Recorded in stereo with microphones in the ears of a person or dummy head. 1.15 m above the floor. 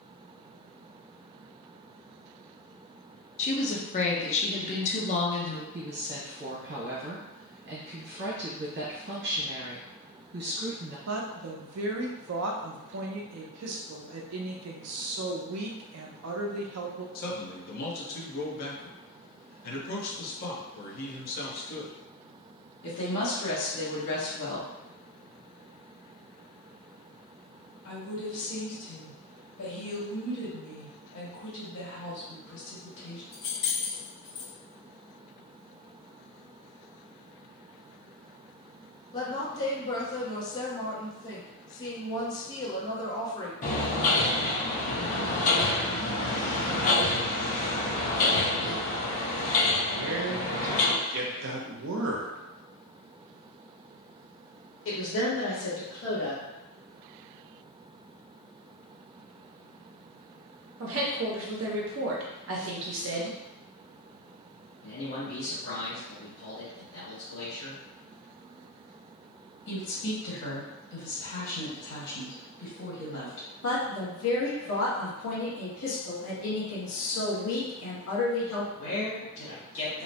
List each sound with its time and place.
3.4 s a woman speaking: 40° left (ahead or behind), 0.8 m
5.7 s a woman speaking: 55° right (ahead or behind), 1.1 m
11.1 s a woman speaking: 85° right, 0.6 m
17.1 s a man speaking: 50° left (ahead or behind), 0.9 m
22.8 s a woman speaking: 60° left (ahead or behind), 1.4 m
27.9 s a woman speaking: 65° left (ahead or behind), 1.8 m
33.3 s keys jangling: 75° left (ahead or behind), 1.4 m
39.1 s a woman speaking: 20° left (ahead or behind), 0.7 m
43.6 s hammering: 45° left (ahead or behind), 0.8 m
49.9 s a man speaking: 65° right (ahead or behind), 0.7 m
54.9 s a woman speaking: 65° left (ahead or behind), 1.3 m
60.8 s a woman speaking: 70° right (ahead or behind), 0.7 m
64.8 s a man speaking: 70° left (ahead or behind), 1.1 m
69.7 s a woman speaking: 65° left (ahead or behind), 1.8 m
73.6 s a woman speaking: 85° left, 1.2 m
78.8 s a man speaking: 65° left (ahead or behind), 1.8 m